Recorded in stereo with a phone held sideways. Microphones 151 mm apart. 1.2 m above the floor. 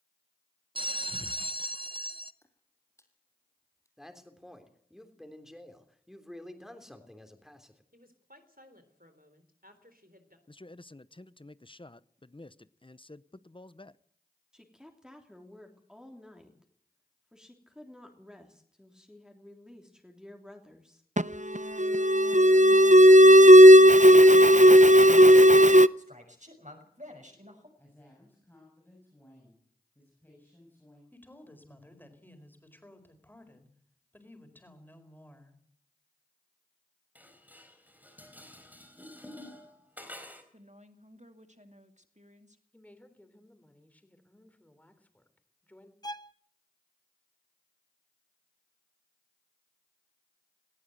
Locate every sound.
0.8 s a bell: 35° right (ahead or behind), 0.8 m
2.4 s footsteps: 15° left (ahead or behind), 3.5 m; by 3.9 s 20° left (ahead or behind), 2.5 m
4.0 s a man speaking: 5° right (ahead or behind), 3.5 m
7.9 s a woman speaking: 75° right (ahead or behind), 3.5 m
10.5 s a man speaking: 35° left (ahead or behind), 0.8 m
14.5 s a woman speaking: 5° right (ahead or behind), 3.5 m
21.2 s an alarm: 55° right (ahead or behind), 0.5 m
26.0 s a man speaking: 55° right (ahead or behind), 6.5 m
27.8 s a woman speaking: 10° left (ahead or behind), 7 m
31.1 s a woman speaking: 15° left (ahead or behind), 4.5 m
37.1 s dishes clattering: 10° right (ahead or behind), 4 m
40.5 s a woman speaking: 50° right (ahead or behind), 2 m
42.7 s a woman speaking: 10° left (ahead or behind), 3.5 m
46.0 s a violin: 25° left (ahead or behind), 0.7 m